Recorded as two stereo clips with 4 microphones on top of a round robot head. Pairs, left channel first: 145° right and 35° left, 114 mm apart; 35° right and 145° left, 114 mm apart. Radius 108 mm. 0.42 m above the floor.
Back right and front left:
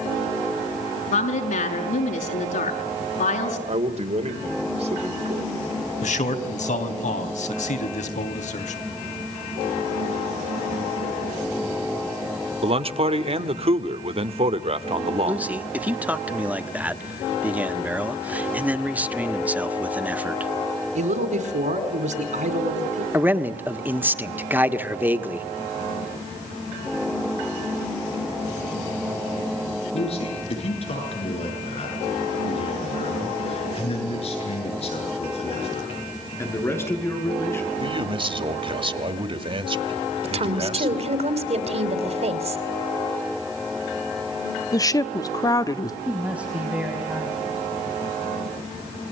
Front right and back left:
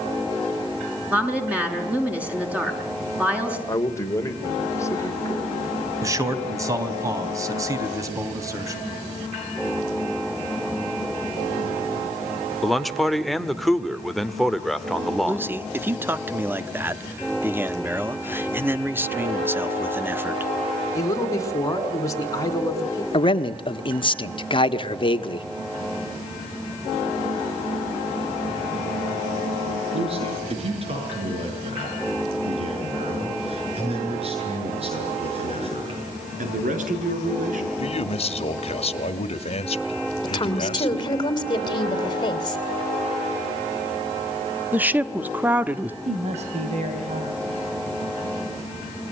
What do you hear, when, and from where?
1.1 s a woman speaking: 140° right, 5.5 m
3.7 s a man speaking: 25° left, 2.5 m
6.0 s a man speaking: 155° right, 3.5 m
12.6 s a man speaking: 50° left, 1.5 m
15.3 s a man speaking: 95° left, 1.2 m
20.9 s a man speaking: 25° left, 4.5 m
23.1 s a man speaking: 30° right, 1.5 m
29.9 s a man speaking: straight behind, 8 m
36.4 s a man speaking: 150° left, 7.5 m
37.8 s a man speaking: 5° right, 2.0 m
40.2 s a woman speaking: 15° left, 3.5 m
44.7 s a woman speaking: 155° right, 1.3 m
46.0 s a woman speaking: 115° left, 3.5 m